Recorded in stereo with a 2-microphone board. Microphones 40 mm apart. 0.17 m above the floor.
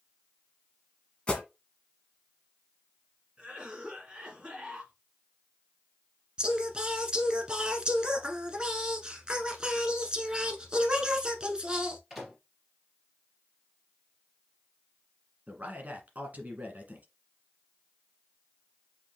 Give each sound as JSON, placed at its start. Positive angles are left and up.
{"t": 1.3, "sound": "an alarm", "side_deg": 25, "distance_m": 1.4}
{"t": 3.4, "sound": "a cough", "side_deg": -25, "distance_m": 2.0}
{"t": 6.4, "sound": "singing", "side_deg": -20, "distance_m": 1.1}
{"t": 12.1, "sound": "a microwave", "side_deg": -10, "distance_m": 3.0}
{"t": 15.5, "sound": "a man speaking", "side_deg": -45, "distance_m": 1.4}